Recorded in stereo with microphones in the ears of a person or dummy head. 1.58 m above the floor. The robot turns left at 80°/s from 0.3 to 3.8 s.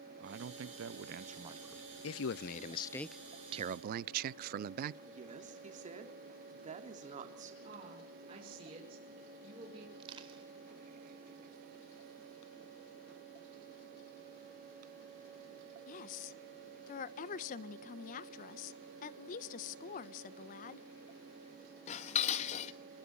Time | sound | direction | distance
0.2 | a man speaking | 65° right | 0.8 m
2.0 | a man speaking | 85° left | 0.6 m
5.0 | a woman speaking | 35° right (ahead or behind) | 3 m
7.6 | a woman speaking | 35° right (ahead or behind) | 6 m
9.9 | crushing | 35° right (ahead or behind) | 4 m
15.9 | a woman speaking | 45° left (ahead or behind) | 1.0 m
21.9 | dishes clattering | 35° left (ahead or behind) | 1.5 m